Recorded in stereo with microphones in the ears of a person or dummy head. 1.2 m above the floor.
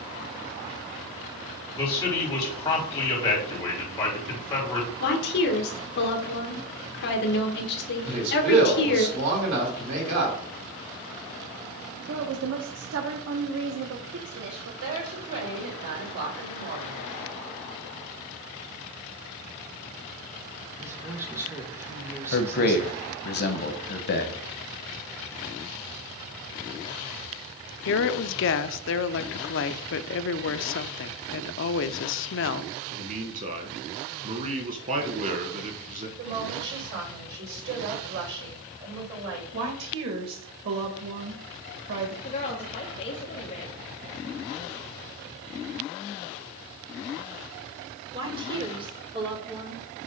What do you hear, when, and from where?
1.8 s a man speaking: 25° left (ahead or behind), 2.5 m
5.0 s a woman speaking: 60° left (ahead or behind), 1.4 m
8.1 s a man speaking: 85° right, 3.5 m
12.0 s a woman speaking: 75° right (ahead or behind), 0.9 m
14.8 s a woman speaking: 75° right (ahead or behind), 3.5 m
20.8 s a man speaking: 10° right (ahead or behind), 1.4 m
22.3 s a man speaking: 55° left (ahead or behind), 0.7 m
27.9 s a woman speaking: 60° left (ahead or behind), 0.5 m
32.9 s a man speaking: 35° right (ahead or behind), 1.3 m
36.2 s a woman speaking: 70° right (ahead or behind), 3 m
39.5 s a woman speaking: 60° right (ahead or behind), 1.4 m
42.2 s a woman speaking: 35° left (ahead or behind), 1.2 m
48.1 s a woman speaking: 30° right (ahead or behind), 2 m